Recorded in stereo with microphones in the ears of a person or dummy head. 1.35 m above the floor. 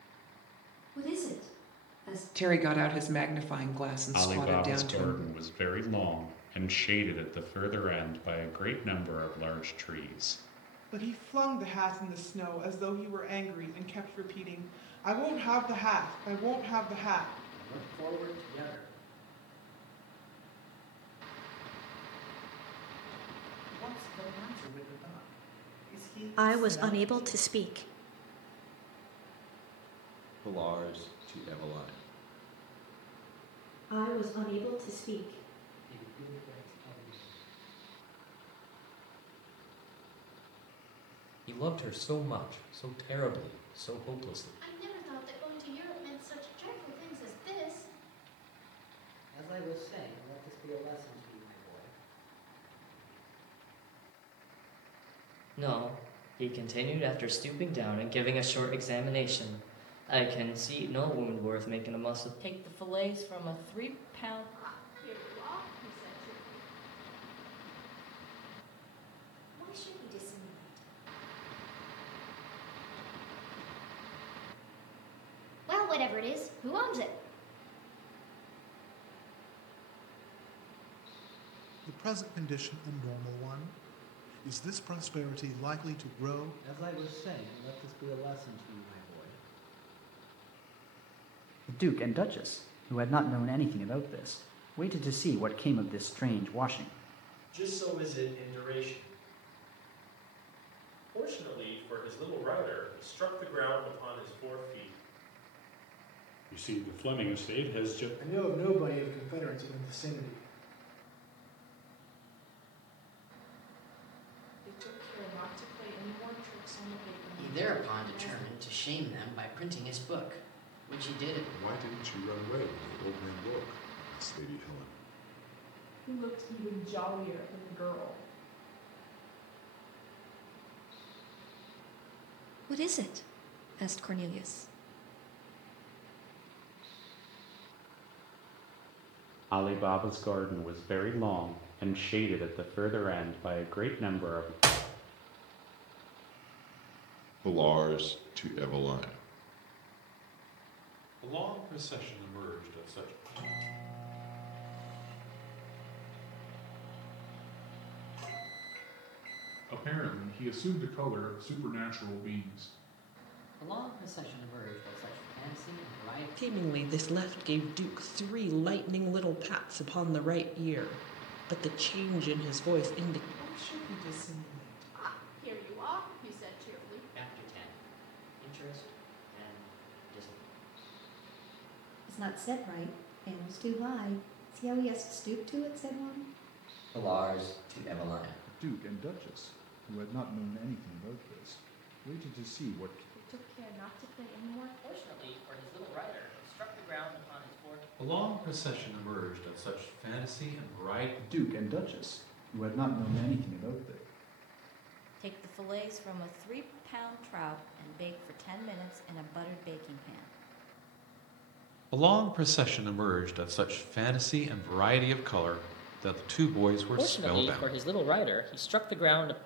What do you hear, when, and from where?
0.9 s a woman speaking: 10° left (ahead or behind), 3 m
2.4 s a woman speaking: 5° right (ahead or behind), 1.4 m
4.1 s a man speaking: 50° left (ahead or behind), 1.0 m
10.9 s a woman speaking: 45° right (ahead or behind), 1.6 m
17.6 s a man speaking: 40° right (ahead or behind), 3 m
23.8 s a man speaking: 15° right (ahead or behind), 3 m
26.4 s a woman speaking: 60° right (ahead or behind), 0.7 m
30.4 s a man speaking: 35° right (ahead or behind), 1.3 m
33.9 s a woman speaking: 40° left (ahead or behind), 2.5 m
35.9 s a man speaking: 40° right (ahead or behind), 4.5 m
41.5 s a man speaking: 25° left (ahead or behind), 1.2 m
44.6 s a woman speaking: 80° right, 5 m
49.3 s a man speaking: 50° right (ahead or behind), 4.5 m
55.6 s a man speaking: 45° right (ahead or behind), 1.8 m
62.4 s a woman speaking: 10° left (ahead or behind), 1.6 m
64.5 s a woman speaking: 20° right (ahead or behind), 2 m
69.5 s a woman speaking: 65° right (ahead or behind), 6 m
75.7 s a woman speaking: 30° right (ahead or behind), 1.8 m
81.9 s a man speaking: 75° right (ahead or behind), 1.0 m
86.6 s a man speaking: 80° right, 1.3 m
91.7 s a man speaking: 10° left (ahead or behind), 0.7 m
97.5 s a man speaking: 50° right (ahead or behind), 5.5 m
101.1 s a man speaking: 65° right (ahead or behind), 6 m
106.5 s a man speaking: 40° left (ahead or behind), 1.2 m
108.2 s a man speaking: 15° left (ahead or behind), 2.5 m
114.7 s a woman speaking: 60° right (ahead or behind), 5 m
117.4 s a man speaking: 80° right, 3 m
121.5 s a man speaking: 60° left (ahead or behind), 1.0 m
126.1 s a woman speaking: 20° left (ahead or behind), 1.7 m
132.7 s a woman speaking: 50° right (ahead or behind), 0.9 m
139.5 s a man speaking: 5° right (ahead or behind), 0.8 m
144.6 s a clap: 20° right (ahead or behind), 0.9 m
147.4 s a man speaking: 55° right (ahead or behind), 1.2 m
151.2 s a man speaking: 65° right (ahead or behind), 3.5 m
153.2 s a microwave: 40° right (ahead or behind), 4 m
159.7 s a man speaking: 50° right (ahead or behind), 1.7 m
163.6 s a man speaking: 25° left (ahead or behind), 1.6 m
166.4 s a woman speaking: 65° right (ahead or behind), 1.2 m
173.3 s a woman speaking: 55° right (ahead or behind), 5.5 m
174.9 s a woman speaking: 20° right (ahead or behind), 2 m
177.2 s a man speaking: 55° right (ahead or behind), 3 m
182.1 s a woman speaking: 25° right (ahead or behind), 1.9 m
186.9 s a man speaking: 15° right (ahead or behind), 3.5 m
188.5 s a man speaking: 15° right (ahead or behind), 0.8 m
193.2 s a woman speaking: 10° right (ahead or behind), 1.4 m
194.8 s a man speaking: 10° right (ahead or behind), 3.5 m
198.0 s a man speaking: 85° right, 4.5 m
201.2 s a man speaking: 25° right (ahead or behind), 1.7 m
203.0 s a whoosh: 75° right (ahead or behind), 3.5 m
205.2 s a woman speaking: 50° right (ahead or behind), 1.1 m
211.9 s a man speaking: 70° right (ahead or behind), 1.0 m
217.0 s a man speaking: 25° left (ahead or behind), 0.5 m